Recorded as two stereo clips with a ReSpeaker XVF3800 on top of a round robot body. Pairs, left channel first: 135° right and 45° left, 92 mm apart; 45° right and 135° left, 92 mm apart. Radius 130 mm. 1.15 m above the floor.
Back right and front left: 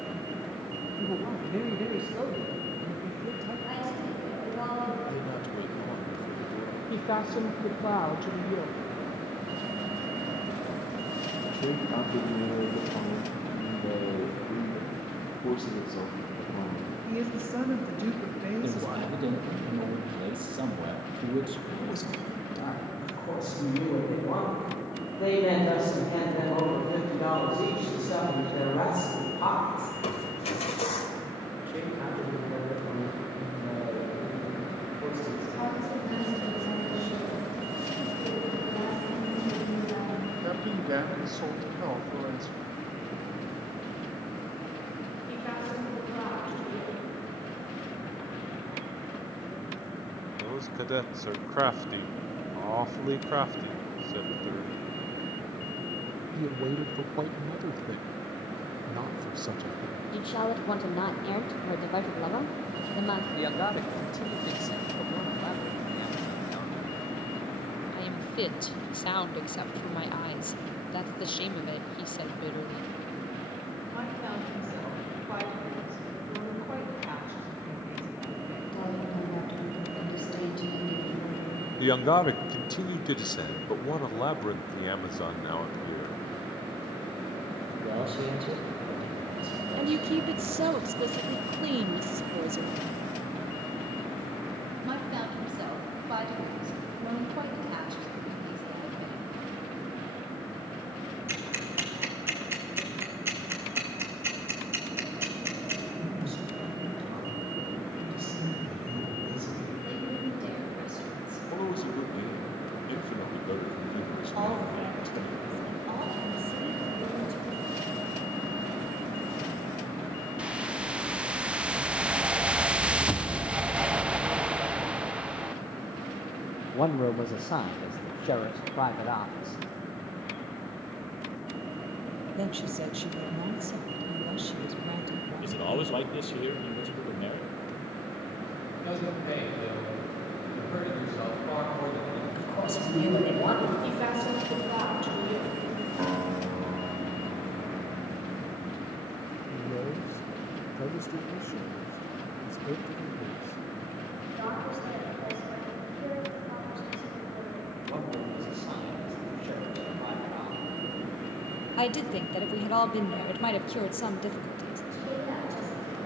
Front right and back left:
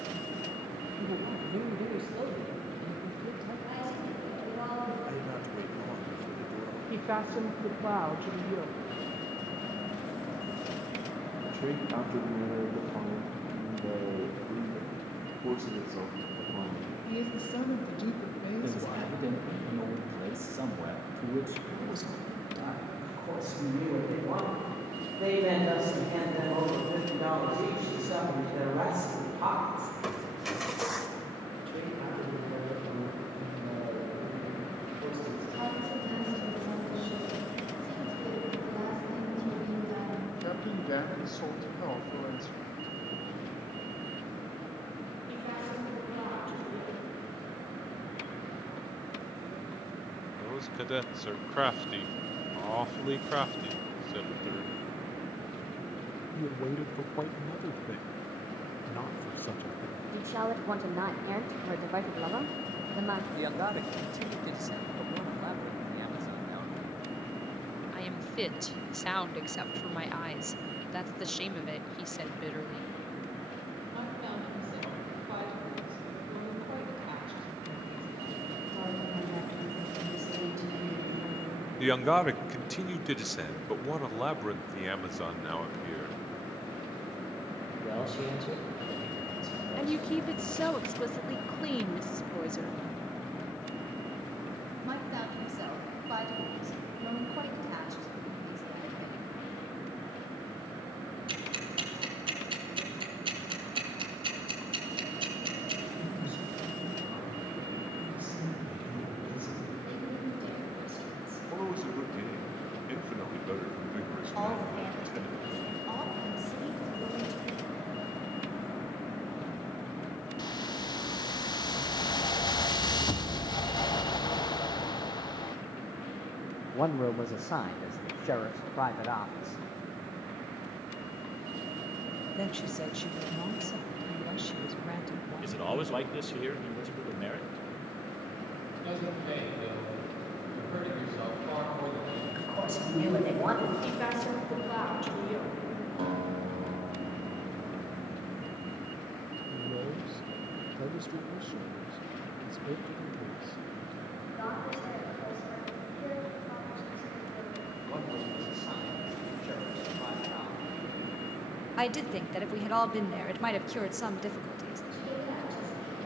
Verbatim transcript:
Very, very slowly. He fastened the plow to the yoke. Take after the, the farm and the horses itself the farm. He is the son of the Duke of Baines. There was evidently an old place somewhere to which he was going to die. Of course he knew what they wanted. They meant us to hand them over fifty dollars each to stuff into their rascally pockets. Jake after the the farm and the horses. Talk to the master inside the ship. See to it that the last payments will be in writing. Captain Dan consulted Hal for answer. He fastened the plow to the yoke. Those cadets are crafty. Awfully crafty, said a third. He had waited for quite another thing. Not for such a thing. Did Charlotte want a knight-errant for a devoted lover? The monk. The Angara continued to descend, but more elaborate than the Amazon downfield. I am fit, sound except for my eyes. That's the shame of it, he said bitterly. Mike found himself, quiet rooms, growing quite attached to the crazy night bed. Darling turned after me and seemed disdain to make any further. The Angara continued to descend, but what a labyrinth the Amazon now appeared. Well, she answered, lifting her handsome face. And you keep it so exquisitely clean, Missus Poyser. Mike found himself, by degrees, growing quite attached to the big Asiatic bed. Who's that darling? Listen to you busily. They wouldn't dare question us. Polo is a good name. Infinitely better than vigorous all man. All the activities, and all from city thrilling to... One room was assigned as the sheriff's private office. Then she said she'd get lonesome unless she was granted one. Is it always like this here in the Elizabeth of Merit? Doesn't pay, Gil. You're hurting yourself far more than anything. Of course he knew what they wanted. He fastened the plow to the yoke. He rose, tried to straighten his shoulders, and spoke to them pace again. Doctor Smith, close friend, here is the proper Tuesday third. One room was assigned as the sheriff's private office. I did think that if we had all been there, it might have cured some difficulties. She gave it up just because.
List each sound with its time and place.
1.0 s a man speaking: 145° left, 1.7 m; by 3.6 s 100° left, 2 m
3.7 s a woman speaking: 135° left, 9.5 m
5.1 s a man speaking: 160° right, 1.5 m
6.9 s a woman speaking: 160° right, 1.1 m
11.4 s a man speaking: 160° right, 1.4 m
17.1 s a woman speaking: 20° right, 3 m
18.6 s a man speaking: 70° left, 1.6 m
21.7 s a man speaking: straight behind, 4 m
23.0 s a woman speaking: straight behind, 5 m
29.9 s crushing: 140° right, 1.7 m
31.6 s a man speaking: 115° left, 5.5 m
35.6 s a woman speaking: 175° left, 10 m
40.3 s a man speaking: straight ahead, 2.0 m
45.3 s a woman speaking: 150° left, 5.5 m
50.4 s a man speaking: 50° left, 0.7 m
56.4 s a man speaking: 20° left, 0.7 m
60.1 s a woman speaking: 165° right, 0.6 m
63.4 s a man speaking: straight behind, 0.9 m
67.9 s a woman speaking: 130° right, 0.7 m
73.9 s a woman speaking: 115° left, 5 m
78.7 s a woman speaking: 165° right, 5.5 m
81.8 s a man speaking: 135° right, 0.9 m
87.8 s a man speaking: 40° left, 2 m
89.8 s a woman speaking: 35° left, 0.5 m
94.8 s a woman speaking: 80° left, 3.5 m
101.3 s ticking: 110° left, 2.5 m
105.9 s a man speaking: 60° left, 6.5 m
109.8 s a woman speaking: 125° left, 6.5 m
111.5 s a man speaking: 150° right, 2.5 m
114.3 s a woman speaking: 50° left, 3 m
120.4 s a whoosh: 30° right, 0.6 m
126.7 s a man speaking: 105° right, 0.6 m
132.4 s a woman speaking: 40° left, 1.1 m
135.4 s a man speaking: 130° right, 1.3 m
138.7 s a man speaking: 165° left, 7.5 m
142.3 s a woman speaking: 155° right, 6.5 m
143.8 s a woman speaking: 45° left, 5.5 m
146.0 s a guitar: 110° left, 1.6 m
149.5 s a man speaking: 165° left, 0.7 m
154.3 s a woman speaking: 30° left, 8 m
157.8 s a man speaking: 50° left, 5 m
161.8 s a woman speaking: 135° right, 1.4 m
164.9 s a woman speaking: 105° left, 9 m